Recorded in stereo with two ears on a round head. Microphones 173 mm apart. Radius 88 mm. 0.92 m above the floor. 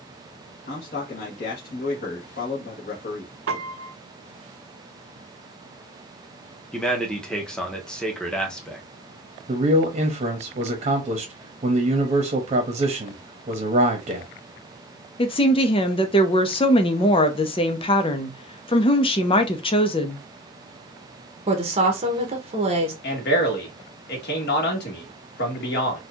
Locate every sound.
0.6 s a man speaking: 45° left (ahead or behind), 1.1 m
3.5 s a piano: 75° right (ahead or behind), 0.9 m
6.7 s a man speaking: 5° left (ahead or behind), 0.8 m
9.5 s a man speaking: 30° right (ahead or behind), 0.8 m
15.2 s a woman speaking: 30° left (ahead or behind), 0.6 m
21.5 s a woman speaking: 30° right (ahead or behind), 0.8 m
23.0 s a man speaking: 55° left (ahead or behind), 1.4 m